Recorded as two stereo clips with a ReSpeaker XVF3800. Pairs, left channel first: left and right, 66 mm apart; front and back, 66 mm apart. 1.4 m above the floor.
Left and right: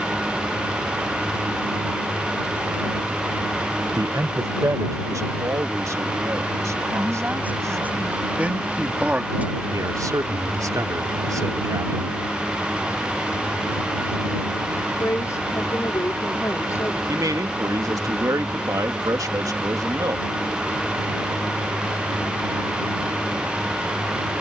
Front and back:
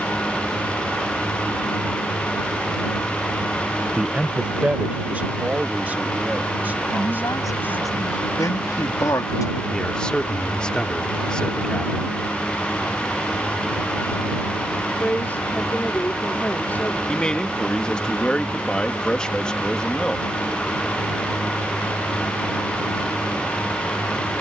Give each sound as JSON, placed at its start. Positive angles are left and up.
{"t": 4.0, "sound": "a man speaking", "azimuth_deg": -95}
{"t": 6.9, "sound": "a woman speaking", "azimuth_deg": -25}
{"t": 8.4, "sound": "a man speaking", "azimuth_deg": -25}
{"t": 9.7, "sound": "a man speaking", "azimuth_deg": -75}
{"t": 15.0, "sound": "a woman speaking", "azimuth_deg": 65}
{"t": 17.1, "sound": "a man speaking", "azimuth_deg": -75}